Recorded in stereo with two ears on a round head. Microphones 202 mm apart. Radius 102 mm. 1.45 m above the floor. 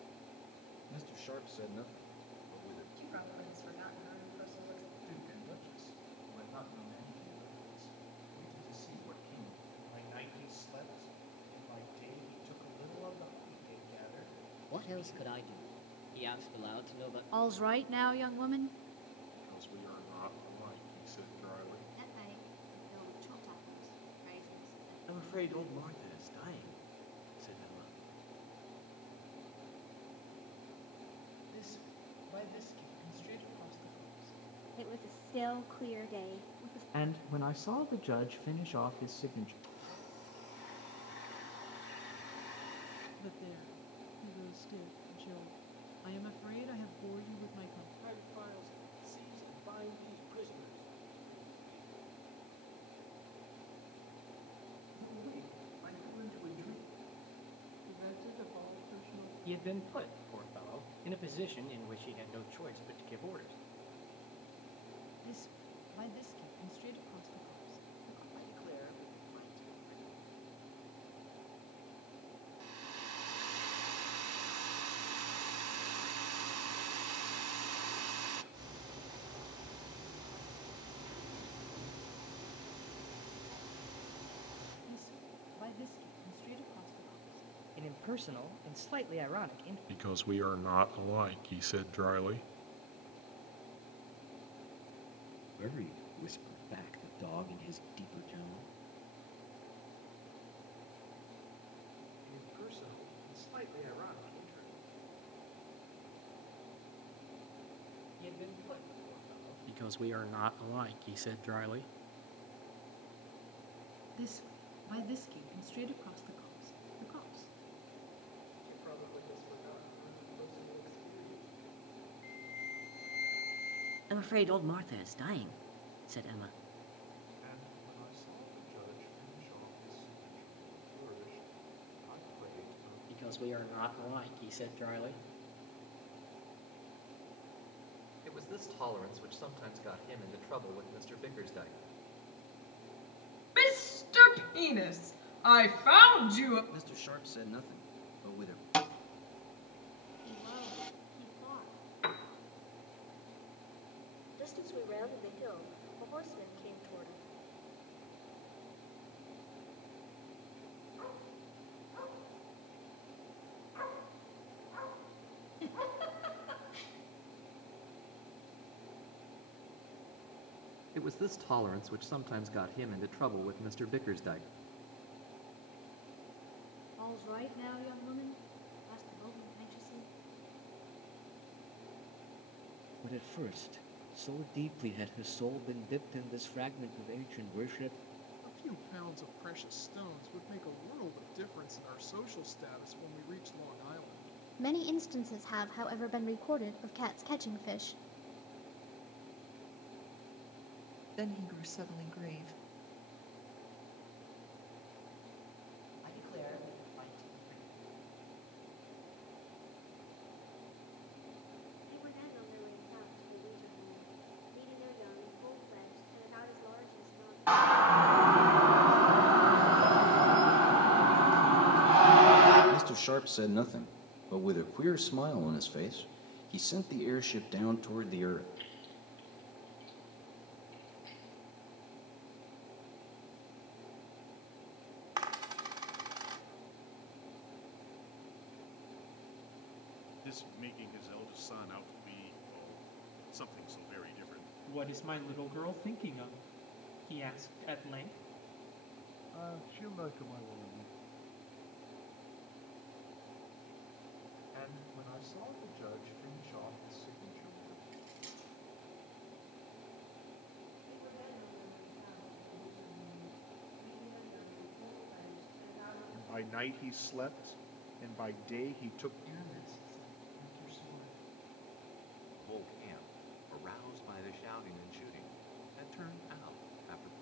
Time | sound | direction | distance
0.9 | a man speaking | 15° left (ahead or behind) | 1.1 m
3.0 | a woman speaking | 45° right (ahead or behind) | 7 m
4.9 | a man speaking | 5° left (ahead or behind) | 6 m
9.7 | a man speaking | 30° left (ahead or behind) | 8 m
14.7 | a man speaking | 35° left (ahead or behind) | 1.3 m
17.3 | a woman speaking | 60° right (ahead or behind) | 0.7 m
19.3 | a man speaking | 60° left (ahead or behind) | 4.5 m
21.9 | a woman speaking | 55° right (ahead or behind) | 4 m
25.1 | a man speaking | 70° left (ahead or behind) | 3 m
31.5 | a woman speaking | 60° left (ahead or behind) | 6.5 m
34.8 | a woman speaking | 10° left (ahead or behind) | 0.6 m
36.9 | a man speaking | 70° left (ahead or behind) | 1.0 m
39.6 | a blender | 55° left (ahead or behind) | 6 m
43.2 | a woman speaking | 65° left (ahead or behind) | 1.2 m
48.0 | a man speaking | 35° right (ahead or behind) | 4 m
55.0 | a man speaking | 50° right (ahead or behind) | 4 m
57.9 | a woman speaking | 50° right (ahead or behind) | 2.5 m
59.5 | a man speaking | 10° left (ahead or behind) | 2.5 m
65.2 | a woman speaking | 60° left (ahead or behind) | 1.7 m
68.3 | a man speaking | 65° left (ahead or behind) | 2.5 m
72.6 | a hair dryer | 80° right | 1.3 m
78.5 | ticking | 20° right (ahead or behind) | 6.5 m
84.9 | a woman speaking | 10° left (ahead or behind) | 2.5 m
87.8 | a man speaking | 30° right (ahead or behind) | 1.0 m
89.9 | a man speaking | 60° right (ahead or behind) | 0.7 m
95.6 | a man speaking | 40° left (ahead or behind) | 1.2 m
102.2 | a man speaking | 35° right (ahead or behind) | 4 m
108.2 | a man speaking | 40° left (ahead or behind) | 6.5 m
109.7 | a man speaking | 55° right (ahead or behind) | 0.6 m
114.2 | a woman speaking | 60° right (ahead or behind) | 3.5 m
118.6 | a woman speaking | 70° left (ahead or behind) | 5 m
122.2 | a flute | 40° left (ahead or behind) | 0.7 m
124.1 | a man speaking | 60° right (ahead or behind) | 0.9 m
127.4 | a man speaking | 45° right (ahead or behind) | 4 m
133.1 | a man speaking | 30° left (ahead or behind) | 3 m
138.2 | a man speaking | 5° right (ahead or behind) | 5 m
143.6 | a shout | 45° left (ahead or behind) | 2 m
146.7 | a man speaking | 75° left (ahead or behind) | 1.7 m
148.7 | a thud | 5° left (ahead or behind) | 0.8 m
150.2 | a woman speaking | 40° left (ahead or behind) | 3 m
152.0 | a piano | 40° left (ahead or behind) | 2 m
154.4 | a woman speaking | 80° left | 3.5 m
161.0 | a dog barking | 15° left (ahead or behind) | 7 m
165.6 | a giggle | 30° left (ahead or behind) | 6 m
170.9 | a man speaking | 65° right (ahead or behind) | 1.0 m
177.0 | a woman speaking | 70° left (ahead or behind) | 3 m
183.0 | a man speaking | 30° right (ahead or behind) | 0.9 m
188.4 | a woman speaking | 55° left (ahead or behind) | 1.1 m
194.6 | a woman speaking | 15° left (ahead or behind) | 1.1 m
201.2 | a woman speaking | centre (ahead or behind) | 1.9 m
206.0 | a man speaking | 25° left (ahead or behind) | 9.5 m
211.9 | a woman speaking | 65° left (ahead or behind) | 3.5 m
217.5 | a siren | 10° right (ahead or behind) | 6 m
222.7 | a man speaking | 20° left (ahead or behind) | 1.9 m
228.6 | keys jangling | 15° left (ahead or behind) | 7 m
235.2 | a dropped coin | 20° right (ahead or behind) | 1.1 m
240.2 | a man speaking | 65° left (ahead or behind) | 1.2 m
244.7 | a woman speaking | 35° left (ahead or behind) | 1.8 m
249.3 | a man speaking | 10° left (ahead or behind) | 1.0 m
254.5 | a man speaking | 60° left (ahead or behind) | 4 m
257.9 | cutlery clinking | 55° right (ahead or behind) | 7.5 m
260.9 | a woman speaking | 40° right (ahead or behind) | 8 m
266.1 | a man speaking | 10° left (ahead or behind) | 1.5 m
269.2 | a woman speaking | 50° left (ahead or behind) | 10 m
272.4 | a man speaking | 45° left (ahead or behind) | 1.3 m